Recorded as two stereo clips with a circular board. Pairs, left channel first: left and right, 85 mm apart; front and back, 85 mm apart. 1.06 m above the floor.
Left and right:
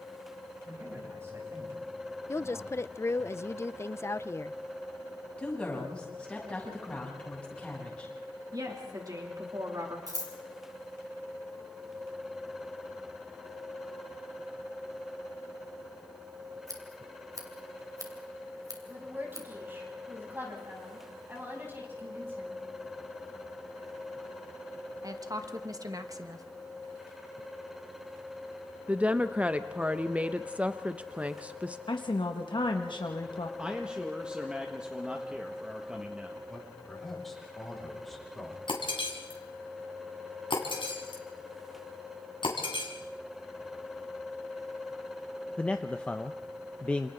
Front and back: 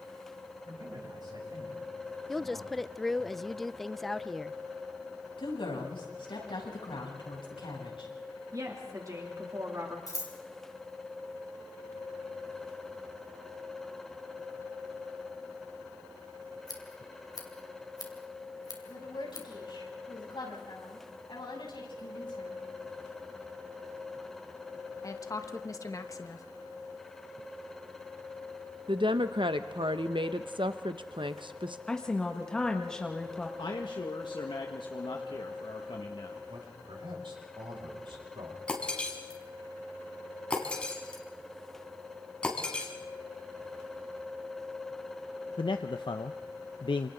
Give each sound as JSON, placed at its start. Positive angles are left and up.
{"t": 0.7, "sound": "a man speaking", "azimuth_deg": -150, "distance_m": 8.5}
{"t": 2.3, "sound": "a woman speaking", "azimuth_deg": 85, "distance_m": 0.6}
{"t": 5.4, "sound": "a woman speaking", "azimuth_deg": 15, "distance_m": 7.0}
{"t": 8.5, "sound": "a woman speaking", "azimuth_deg": -135, "distance_m": 2.5}
{"t": 10.1, "sound": "scissors", "azimuth_deg": -45, "distance_m": 4.0}
{"t": 16.7, "sound": "scissors", "azimuth_deg": -40, "distance_m": 3.0}
{"t": 18.9, "sound": "a woman speaking", "azimuth_deg": -25, "distance_m": 7.5}
{"t": 25.0, "sound": "a woman speaking", "azimuth_deg": -45, "distance_m": 1.3}
{"t": 28.9, "sound": "a woman speaking", "azimuth_deg": -165, "distance_m": 0.6}
{"t": 31.9, "sound": "a woman speaking", "azimuth_deg": 80, "distance_m": 1.6}
{"t": 33.6, "sound": "a man speaking", "azimuth_deg": -10, "distance_m": 1.5}
{"t": 36.5, "sound": "a man speaking", "azimuth_deg": 180, "distance_m": 6.0}
{"t": 38.7, "sound": "breaking glass", "azimuth_deg": 75, "distance_m": 3.5}
{"t": 45.6, "sound": "a man speaking", "azimuth_deg": 15, "distance_m": 0.6}